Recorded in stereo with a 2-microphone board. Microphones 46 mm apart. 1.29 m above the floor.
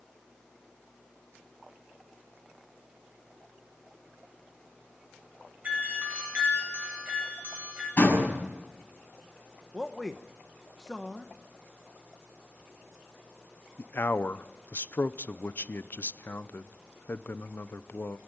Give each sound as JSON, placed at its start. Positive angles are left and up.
{"t": 5.6, "sound": "a doorbell", "side_deg": -35, "distance_m": 9.0}
{"t": 8.0, "sound": "a door slam", "side_deg": 35, "distance_m": 7.0}
{"t": 9.7, "sound": "a man speaking", "side_deg": 10, "distance_m": 1.0}
{"t": 13.8, "sound": "a man speaking", "side_deg": 50, "distance_m": 0.7}